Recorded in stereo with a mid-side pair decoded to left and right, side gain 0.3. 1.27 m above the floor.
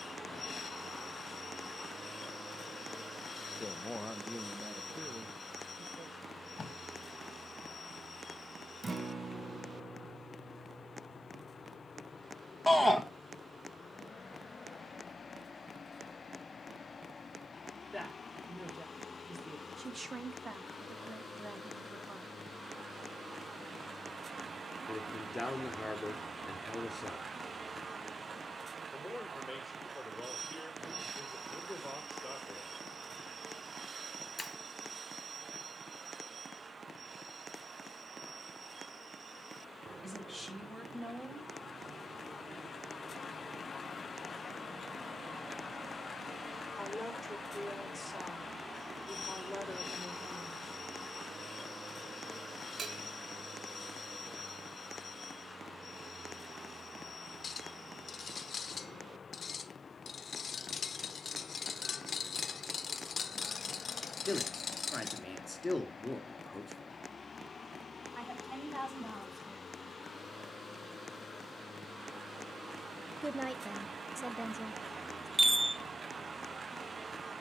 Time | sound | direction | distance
3.5 | a man speaking | 40° left | 0.8 m
6.2 | tape being pulled | 45° left | 1.5 m
8.8 | a guitar | 40° right | 1.6 m
12.7 | a shout | 10° right | 1.7 m
17.9 | a woman speaking | 5° right | 6 m
19.8 | a woman speaking | 40° right | 2 m
24.9 | a man speaking | 25° left | 3.5 m
28.9 | a man speaking | 5° left | 5 m
34.4 | breaking glass | 30° left | 3.5 m
40.0 | a woman speaking | 15° right | 7.5 m
46.8 | a woman speaking | 5° left | 5 m
52.8 | a bell | 55° right | 0.8 m
57.4 | a clink | 55° left | 0.9 m
64.2 | a man speaking | 30° left | 3 m
68.2 | a woman speaking | 10° left | 6 m
73.2 | a woman speaking | 15° right | 1.0 m
75.4 | a chime | 10° right | 1.3 m